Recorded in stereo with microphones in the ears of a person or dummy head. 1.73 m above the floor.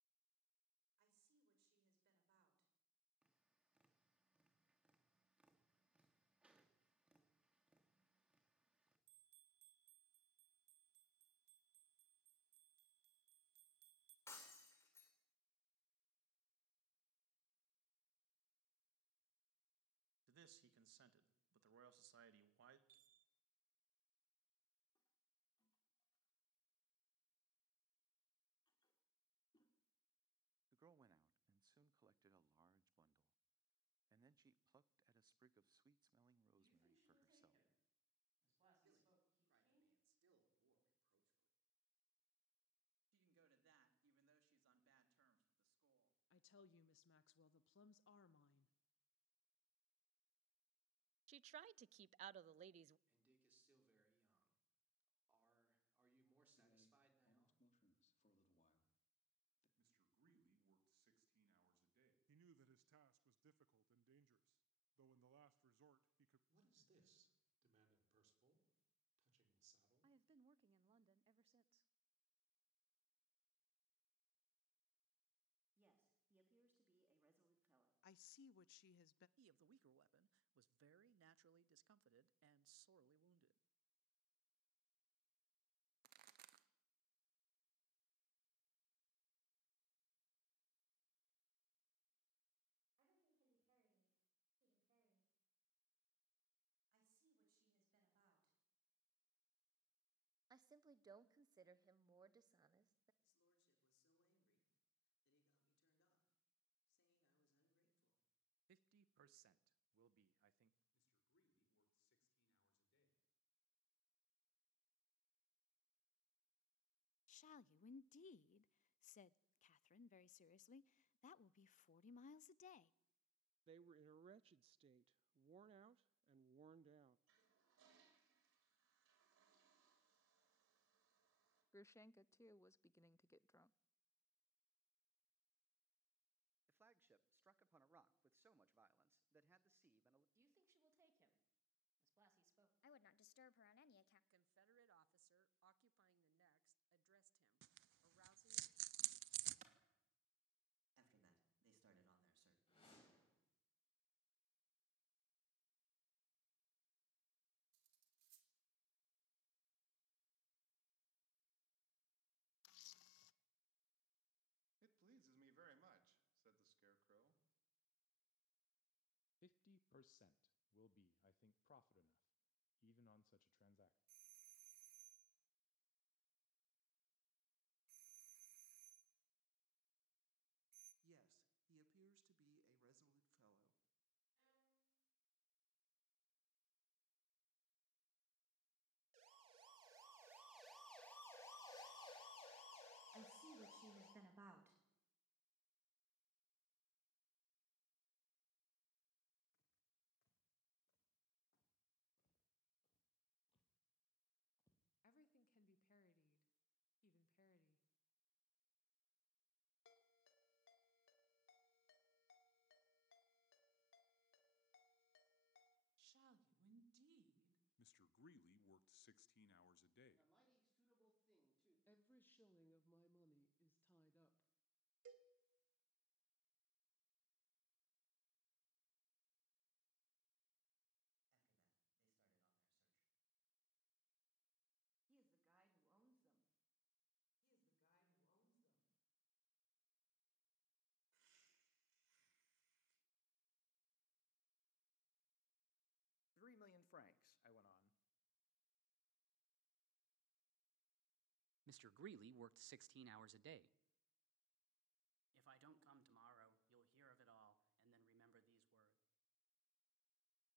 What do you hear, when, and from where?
1.0 s a woman speaking: 65° right (ahead or behind), 6 m
3.2 s tapping: 10° right (ahead or behind), 2.5 m
9.1 s a bell: 65° right (ahead or behind), 3 m
14.3 s breaking glass: 10° left (ahead or behind), 3.5 m
20.3 s a man speaking: 80° right, 2 m
22.9 s a chime: 45° right (ahead or behind), 1.5 m
24.9 s a toilet flushing: 20° left (ahead or behind), 2.5 m
30.7 s a man speaking: 30° right (ahead or behind), 0.7 m
36.6 s a woman speaking: 45° right (ahead or behind), 10 m
38.8 s a man speaking: 85° right, 4.5 m
43.1 s a woman speaking: 85° right, 3.5 m
46.3 s a woman speaking: 75° left (ahead or behind), 0.7 m
51.3 s a woman speaking: 35° right (ahead or behind), 0.6 m
53.1 s a man speaking: 5° right (ahead or behind), 5 m
56.6 s a man speaking: 45° left (ahead or behind), 3 m
59.8 s a man speaking: 65° right (ahead or behind), 3 m
62.3 s a man speaking: 75° right (ahead or behind), 1.0 m
66.5 s a man speaking: 35° right (ahead or behind), 5.5 m
70.0 s a woman speaking: 40° right (ahead or behind), 1.0 m
75.8 s a woman speaking: 15° right (ahead or behind), 3.5 m
78.0 s a woman speaking: 55° left (ahead or behind), 0.6 m
79.4 s a man speaking: 80° right, 0.9 m
86.0 s a pop: 60° right (ahead or behind), 1.1 m
93.0 s a woman speaking: 50° right (ahead or behind), 7.5 m
96.9 s a woman speaking: 60° right (ahead or behind), 9 m
100.5 s a woman speaking: 25° right (ahead or behind), 1.2 m
103.2 s a man speaking: 60° left (ahead or behind), 5.5 m
108.7 s a man speaking: 65° right (ahead or behind), 1.3 m
110.9 s a man speaking: 65° left (ahead or behind), 5 m
117.3 s a woman speaking: 40° left (ahead or behind), 0.5 m
123.7 s a woman speaking: 30° right (ahead or behind), 0.5 m
127.3 s a toilet flushing: 80° right, 7 m
131.7 s a woman speaking: 20° left (ahead or behind), 0.6 m
136.7 s a man speaking: 20° right (ahead or behind), 1.1 m
140.3 s a woman speaking: 10° right (ahead or behind), 3 m
142.8 s a woman speaking: 55° left (ahead or behind), 0.8 m
144.3 s a woman speaking: 80° right, 1.2 m
147.6 s tearing paper: 70° right (ahead or behind), 0.6 m
149.6 s a clap: 40° right (ahead or behind), 3 m
151.0 s a man speaking: 85° right, 4 m
152.7 s a whoosh: 25° left (ahead or behind), 6.5 m
157.7 s cutlery clinking: 65° right (ahead or behind), 3.5 m
162.6 s a camera shutter: 70° left (ahead or behind), 0.7 m
164.8 s a man speaking: 45° right (ahead or behind), 2.5 m
169.4 s a man speaking: 50° left (ahead or behind), 0.6 m
174.1 s a doorbell: 60° right (ahead or behind), 1.5 m
181.0 s a woman speaking: 75° right (ahead or behind), 1.8 m
184.4 s a violin: 70° right (ahead or behind), 6 m
189.1 s a siren: 35° right (ahead or behind), 3.5 m; by 194.1 s 50° left (ahead or behind), 7 m
193.1 s a woman speaking: 20° right (ahead or behind), 2.5 m
199.5 s footsteps: 60° left (ahead or behind), 5.5 m; by 204.8 s 10° left (ahead or behind), 3.5 m
205.0 s a woman speaking: 40° left (ahead or behind), 1.6 m
209.8 s a ringtone: 65° left (ahead or behind), 2.5 m
216.0 s a woman speaking: 55° right (ahead or behind), 3 m
217.8 s a man speaking: 55° left (ahead or behind), 0.8 m
220.1 s a man speaking: 5° left (ahead or behind), 5 m
221.9 s a woman speaking: 15° left (ahead or behind), 1.5 m
225.1 s a cowbell: 60° right (ahead or behind), 2.5 m
231.3 s a man speaking: 70° right (ahead or behind), 7.5 m
235.1 s a woman speaking: 15° right (ahead or behind), 3.5 m
237.4 s a woman speaking: 45° left (ahead or behind), 6.5 m
241.1 s laughter: 85° right, 7.5 m
246.4 s a man speaking: 45° left (ahead or behind), 0.9 m
251.7 s a man speaking: 60° right (ahead or behind), 0.6 m
255.3 s a man speaking: 85° right, 1.8 m